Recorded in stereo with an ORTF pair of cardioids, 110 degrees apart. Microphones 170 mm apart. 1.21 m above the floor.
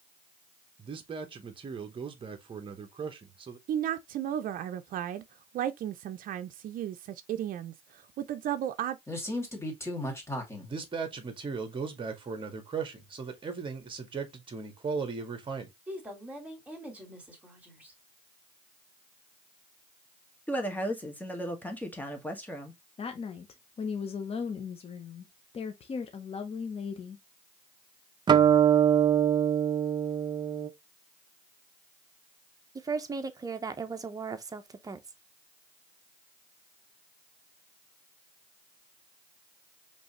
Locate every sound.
0.8 s a man speaking: 30° right, 1.0 m
3.7 s a woman speaking: 55° right, 0.5 m
9.1 s a man speaking: 15° left, 2.5 m
10.6 s a man speaking: 30° right, 1.8 m
15.9 s a woman speaking: 10° right, 3 m
20.5 s a woman speaking: 10° left, 1.7 m
23.0 s a woman speaking: 35° left, 1.0 m
28.3 s a guitar: 30° right, 0.6 m
32.8 s a woman speaking: 20° right, 0.9 m